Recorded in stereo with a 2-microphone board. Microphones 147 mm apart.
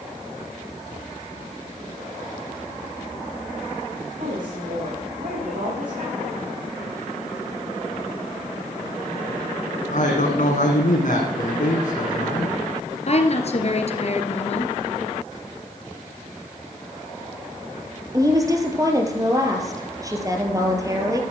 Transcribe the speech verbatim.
I don't know how you mean that, baby. So... I'm not so very tired, Mama. He was disappointed to the last, she said involuntarily.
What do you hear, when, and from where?
4.2 s a woman speaking: 65° right (ahead or behind), 8 m
9.9 s a man speaking: 60° left (ahead or behind), 5 m
13.1 s a woman speaking: 50° left (ahead or behind), 2 m
18.1 s a woman speaking: 25° right (ahead or behind), 2.5 m